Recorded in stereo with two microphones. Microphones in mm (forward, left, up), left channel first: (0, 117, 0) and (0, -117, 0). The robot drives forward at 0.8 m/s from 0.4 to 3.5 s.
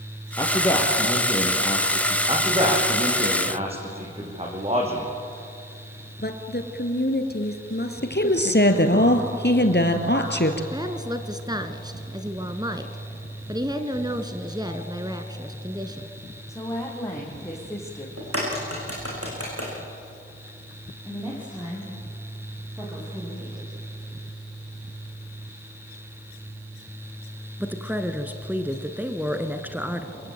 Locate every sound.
0.4 s a man speaking: 10° left (ahead or behind), 3.5 m; by 2.2 s 5° left (ahead or behind), 5 m
2.3 s a man speaking: 20° right (ahead or behind), 7 m; by 5.1 s 25° right (ahead or behind), 6.5 m
6.2 s a woman speaking: 45° left (ahead or behind), 2 m
8.0 s a woman speaking: 45° left (ahead or behind), 2.5 m
10.7 s a woman speaking: 20° right (ahead or behind), 1.2 m
16.5 s a woman speaking: 10° left (ahead or behind), 6 m
18.2 s a crack: 75° right (ahead or behind), 8.5 m
21.1 s a woman speaking: 10° right (ahead or behind), 8 m
27.6 s a woman speaking: 5° right (ahead or behind), 1.5 m